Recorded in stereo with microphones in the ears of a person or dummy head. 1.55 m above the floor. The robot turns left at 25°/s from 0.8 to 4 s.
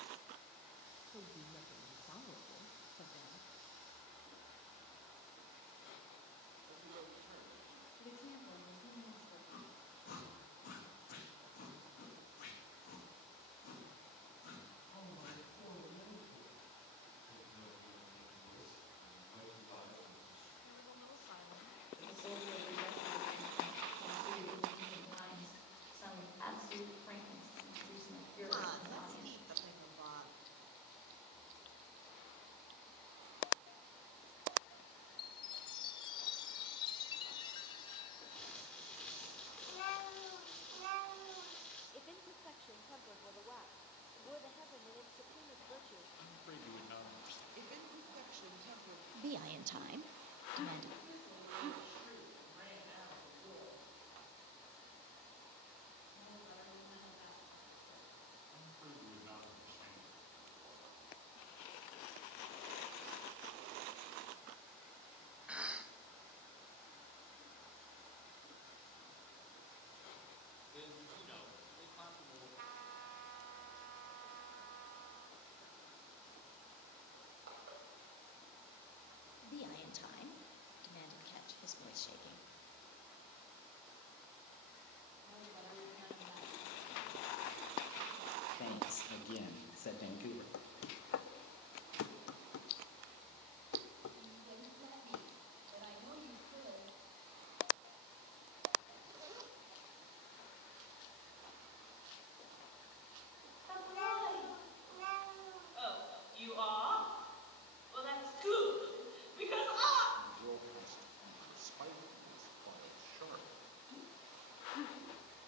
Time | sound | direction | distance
1.1 | a woman speaking | 175° right | 1.2 m
6.7 | a man speaking | 50° right (ahead or behind) | 2 m
8.0 | a woman speaking | 45° left (ahead or behind) | 3 m
9.5 | a whoosh | 55° left (ahead or behind) | 3 m
14.9 | a man speaking | 35° left (ahead or behind) | 9 m
20.6 | a woman speaking | 80° left | 1.4 m
22.0 | a woman speaking | 10° left (ahead or behind) | 6.5 m
28.4 | a woman speaking | 80° right | 1.8 m
35.2 | a chime | 25° left (ahead or behind) | 0.8 m
38.3 | crumpling | 10° left (ahead or behind) | 1.5 m
41.9 | a woman speaking | 5° left (ahead or behind) | 0.6 m
46.2 | a man speaking | 60° left (ahead or behind) | 1.6 m
47.5 | a woman speaking | 50° right (ahead or behind) | 1.7 m
49.1 | a woman speaking | 50° right (ahead or behind) | 0.6 m
51.0 | a woman speaking | 5° right (ahead or behind) | 6 m
56.1 | a woman speaking | 65° left (ahead or behind) | 8 m
58.5 | a man speaking | 15° right (ahead or behind) | 5 m
65.5 | a cough | 5° right (ahead or behind) | 0.9 m
70.7 | a man speaking | 5° left (ahead or behind) | 3.5 m
72.6 | a trumpet | 50° right (ahead or behind) | 1.3 m
77.1 | crushing | 50° right (ahead or behind) | 5 m
79.4 | a woman speaking | 60° left (ahead or behind) | 2 m
85.2 | a woman speaking | 15° right (ahead or behind) | 4.5 m
88.6 | a man speaking | 50° left (ahead or behind) | 1.7 m
90.5 | knocking | 75° left (ahead or behind) | 0.8 m
94.2 | a woman speaking | 50° right (ahead or behind) | 3.5 m
98.8 | a zipper | 20° right (ahead or behind) | 1.5 m
103.7 | laughter | 5° left (ahead or behind) | 8 m
110.2 | a man speaking | 70° right (ahead or behind) | 1.9 m